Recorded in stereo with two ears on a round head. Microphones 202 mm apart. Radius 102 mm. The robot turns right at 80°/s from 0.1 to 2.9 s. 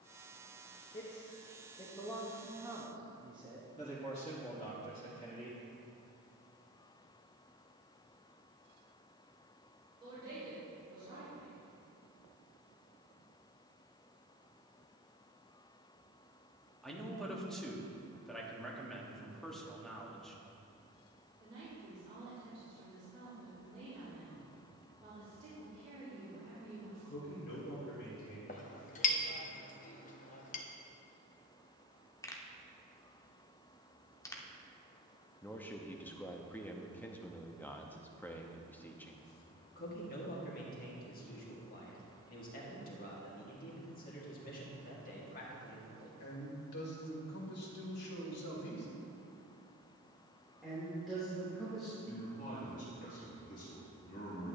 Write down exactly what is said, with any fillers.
It it belongs to Thomas, he said. Nothing more simple, Doctor, said Kennedy. Lord David was right, then. I know but of two that I can recommend from personal knowledge. The night police all attempted to dispel the Leyland man, while the stick will carry you wherever you must. Cooking no longer maintained a practical capacity to aid in classes. Nor should he describe Priam, the kinsman of the gods, as praying and beseeching. Cookie no longer maintained his usual quiet, and it was evident to Robb that the Indian considered his mission that day practically complete. And does the compass still show southeast? And does the compass... Incline to exit this one. There are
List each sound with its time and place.
0.9 s a man speaking: 25° left (ahead or behind), 1.1 m; by 3.7 s 20° right (ahead or behind), 1.1 m
3.8 s a man speaking: 25° left (ahead or behind), 1.5 m
10.0 s a woman speaking: 25° right (ahead or behind), 3 m
16.8 s a man speaking: centre (ahead or behind), 1.4 m
21.4 s a woman speaking: 25° right (ahead or behind), 3 m
27.1 s a man speaking: 75° left (ahead or behind), 1.9 m
28.5 s a clink: 35° left (ahead or behind), 0.7 m
32.2 s a pop: 15° left (ahead or behind), 0.8 m
35.4 s a man speaking: 10° left (ahead or behind), 0.6 m
39.8 s a man speaking: 40° left (ahead or behind), 1.7 m
46.2 s a man speaking: 75° left (ahead or behind), 2.5 m
50.6 s a man speaking: centre (ahead or behind), 3 m
52.1 s a man speaking: 35° left (ahead or behind), 1.6 m